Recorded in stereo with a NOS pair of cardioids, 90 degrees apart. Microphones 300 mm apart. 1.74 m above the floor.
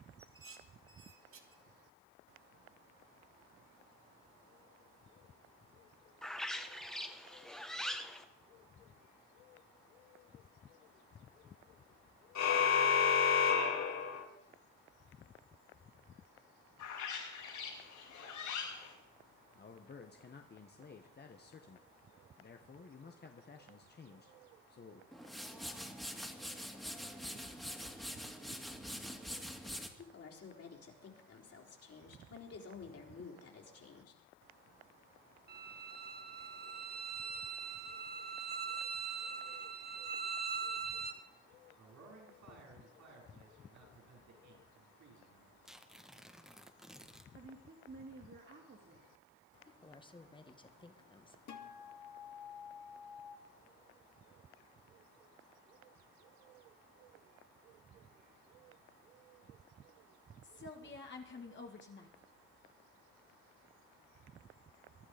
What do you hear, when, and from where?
0.2 s dishes clattering: 45° right, 2 m
6.2 s a bird: straight ahead, 1.7 m
12.3 s a car horn: 60° left, 4 m
16.8 s a bird: 70° left, 8 m
19.6 s a man speaking: 35° left, 1.4 m
25.1 s a whoosh: straight ahead, 2.5 m
30.0 s a woman speaking: 50° left, 4 m
35.5 s a violin: 30° right, 1.9 m
41.8 s a man speaking: 65° right, 6 m
45.6 s tearing paper: straight ahead, 1.6 m
47.3 s a woman speaking: 40° right, 3 m
49.7 s a woman speaking: 15° left, 1.8 m
51.5 s a guitar: 65° left, 2 m
60.4 s a woman speaking: 35° left, 2.0 m